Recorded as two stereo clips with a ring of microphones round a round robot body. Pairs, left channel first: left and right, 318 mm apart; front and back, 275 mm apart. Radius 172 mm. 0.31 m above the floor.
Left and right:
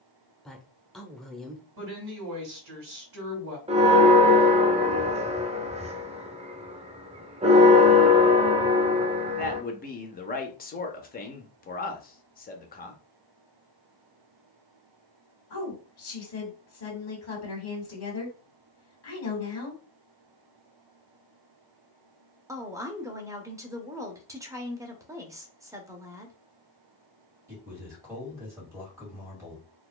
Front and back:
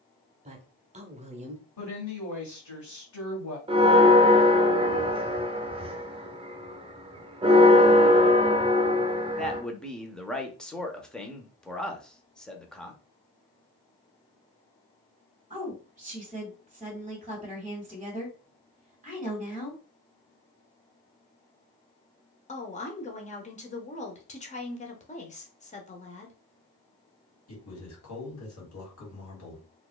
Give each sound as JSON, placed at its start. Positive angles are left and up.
{"t": 0.5, "sound": "a woman speaking", "azimuth_deg": 175, "distance_m": 0.9}
{"t": 1.8, "sound": "a woman speaking", "azimuth_deg": -40, "distance_m": 2.0}
{"t": 3.7, "sound": "a bell", "azimuth_deg": -135, "distance_m": 0.7}
{"t": 9.4, "sound": "a man speaking", "azimuth_deg": 85, "distance_m": 0.9}
{"t": 15.5, "sound": "a woman speaking", "azimuth_deg": 120, "distance_m": 2.5}
{"t": 22.5, "sound": "a woman speaking", "azimuth_deg": -20, "distance_m": 0.9}
{"t": 27.5, "sound": "a man speaking", "azimuth_deg": -10, "distance_m": 2.5}